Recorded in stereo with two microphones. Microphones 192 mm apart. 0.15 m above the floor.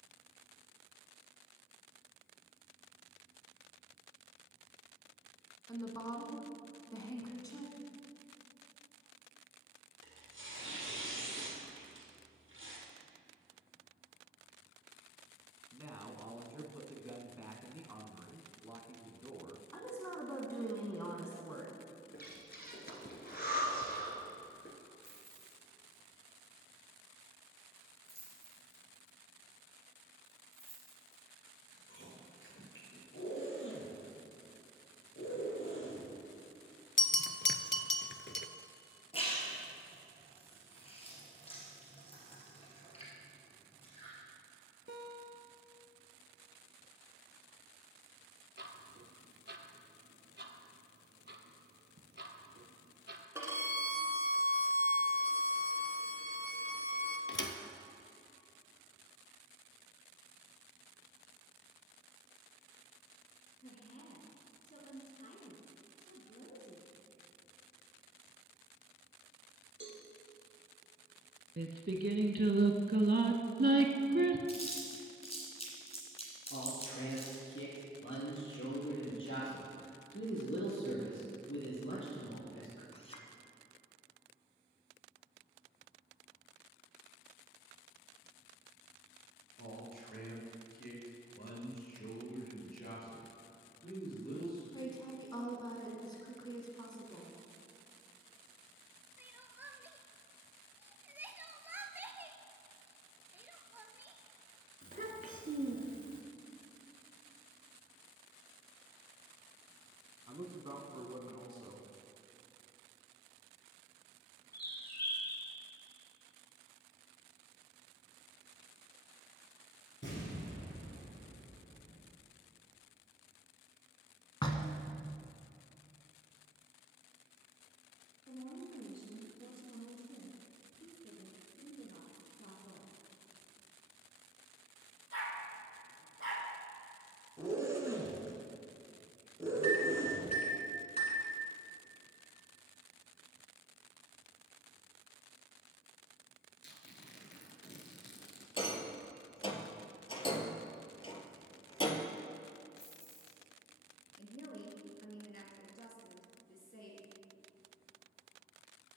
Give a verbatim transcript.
And the bottle, the handkerchief. Now, Olinger put the gun back in the armory, locking the door. I was not above doing any honest work. It's beginning to look a lot like Chris. All trails, kicks, lunge, shoulders, and chops, doing his little service with as much calm as Chris. All trails, kicks, lunge, shoulders, and chops, doing his little service. Pray tell me all about it as quickly as possible. I'm looking about for a weapon also.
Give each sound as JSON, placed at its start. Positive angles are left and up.
{"t": 5.7, "sound": "a woman speaking", "side_deg": 20, "distance_m": 1.2}
{"t": 10.0, "sound": "tearing paper", "side_deg": -75, "distance_m": 2.5}
{"t": 15.7, "sound": "a man speaking", "side_deg": -10, "distance_m": 1.2}
{"t": 19.7, "sound": "a woman speaking", "side_deg": 15, "distance_m": 1.1}
{"t": 22.1, "sound": "breathing", "side_deg": 50, "distance_m": 1.3}
{"t": 25.0, "sound": "keys jangling", "side_deg": 50, "distance_m": 2.0}
{"t": 31.7, "sound": "chewing", "side_deg": 70, "distance_m": 3.5}
{"t": 33.1, "sound": "a zipper", "side_deg": 75, "distance_m": 2.0}
{"t": 37.0, "sound": "a bell", "side_deg": 60, "distance_m": 0.5}
{"t": 39.1, "sound": "a splash", "side_deg": 30, "distance_m": 2.5}
{"t": 44.9, "sound": "a guitar", "side_deg": -65, "distance_m": 0.7}
{"t": 48.6, "sound": "ticking", "side_deg": -60, "distance_m": 0.7}
{"t": 53.4, "sound": "a violin", "side_deg": -15, "distance_m": 1.3}
{"t": 57.3, "sound": "a thud", "side_deg": 75, "distance_m": 0.8}
{"t": 63.6, "sound": "a woman speaking", "side_deg": 40, "distance_m": 1.5}
{"t": 69.8, "sound": "a cowbell", "side_deg": -65, "distance_m": 1.8}
{"t": 71.6, "sound": "singing", "side_deg": -50, "distance_m": 0.7}
{"t": 74.5, "sound": "chewing", "side_deg": 30, "distance_m": 1.9}
{"t": 76.5, "sound": "a man speaking", "side_deg": 70, "distance_m": 3.5}
{"t": 82.9, "sound": "a clink", "side_deg": 30, "distance_m": 0.9}
{"t": 89.6, "sound": "a man speaking", "side_deg": 50, "distance_m": 3.0}
{"t": 94.7, "sound": "a woman speaking", "side_deg": 20, "distance_m": 1.6}
{"t": 99.2, "sound": "crying", "side_deg": -10, "distance_m": 0.6}
{"t": 104.8, "sound": "a child speaking", "side_deg": -40, "distance_m": 1.1}
{"t": 110.3, "sound": "a man speaking", "side_deg": -25, "distance_m": 1.1}
{"t": 114.5, "sound": "a bird", "side_deg": 50, "distance_m": 2.0}
{"t": 120.0, "sound": "an explosion", "side_deg": 65, "distance_m": 3.5}
{"t": 124.4, "sound": "knocking", "side_deg": 25, "distance_m": 0.9}
{"t": 128.3, "sound": "a woman speaking", "side_deg": 45, "distance_m": 1.5}
{"t": 135.1, "sound": "a dog barking", "side_deg": 80, "distance_m": 2.5}
{"t": 137.4, "sound": "a zipper", "side_deg": -15, "distance_m": 1.2}
{"t": 139.6, "sound": "a microwave", "side_deg": 30, "distance_m": 1.5}
{"t": 146.6, "sound": "tearing paper", "side_deg": 60, "distance_m": 0.9}
{"t": 148.6, "sound": "a rattle", "side_deg": 25, "distance_m": 0.8}
{"t": 152.8, "sound": "keys jangling", "side_deg": 30, "distance_m": 1.6}
{"t": 154.2, "sound": "a woman speaking", "side_deg": 50, "distance_m": 1.5}